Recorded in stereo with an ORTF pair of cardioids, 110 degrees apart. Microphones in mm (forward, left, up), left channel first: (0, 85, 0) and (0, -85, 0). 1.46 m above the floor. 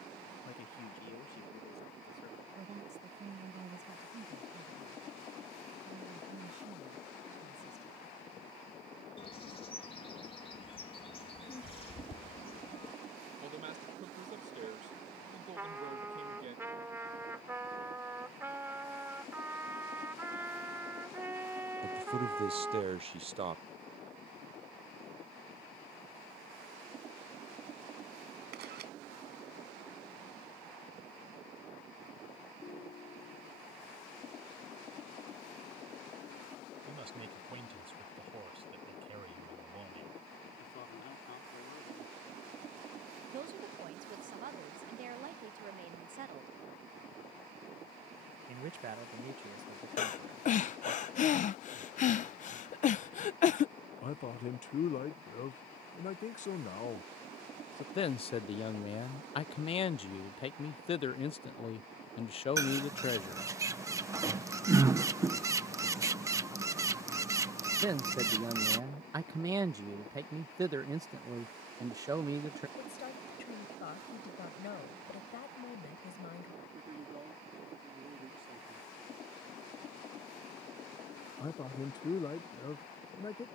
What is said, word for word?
Like a huge Yoshi with his circle. Oh, that's the thing I'm always about to think of. I'm unsure. While the master cook was upstairs, the golden bird came again. At the foot of the stairs, she stopped. We must make acquaintance with the horse that will carry you in the morning. Those are the points with some others, and they are likely to remain unsettled. In which battle Demetrius was the conqueror? I thought him too light-built, and I think so now. But then, said the young man, I command you to take me thither instantly, and to show me the treasure. Then, said the young man, I command you to take me thither instantly, and to show me the treasure. What started the train of thought he did not know, but at that moment his mind... I thought him too light-built, and I think...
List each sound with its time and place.
0.5 s a man speaking: 40° left; by 2.5 s 65° left
2.5 s a woman speaking: 40° right
9.2 s a bird: 30° left
13.4 s a man speaking: 45° right
15.6 s a trumpet: 15° right
21.8 s a man speaking: 35° right
28.5 s a camera shutter: 70° right
32.6 s a ringtone: 45° left
36.9 s a man speaking: 35° right
40.6 s a man speaking: 65° left
43.3 s a woman speaking: 50° right
48.5 s a man speaking: 50° right
50.0 s breathing: 45° left
54.0 s a man speaking: 45° left
58.0 s a man speaking: 35° left
62.6 s a bird: 20° right
67.8 s a man speaking: 20° right
72.8 s a woman speaking: 65° left
76.6 s a man speaking: 30° right
81.4 s a man speaking: 25° left